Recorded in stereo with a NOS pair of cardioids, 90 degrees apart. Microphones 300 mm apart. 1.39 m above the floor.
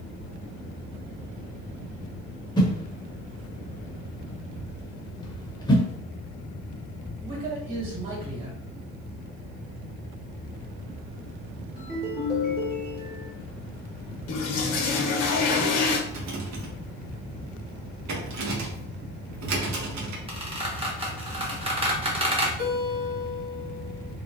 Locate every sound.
2.6 s a whoosh: 15° left, 0.8 m
7.2 s a man speaking: 40° right, 1.8 m
11.8 s a ringtone: 35° right, 1.2 m
14.3 s a toilet flushing: 55° left, 0.8 m
16.1 s a rattle: 65° right, 0.8 m
20.3 s a squeak: 20° right, 0.9 m
22.6 s a guitar: 55° right, 1.7 m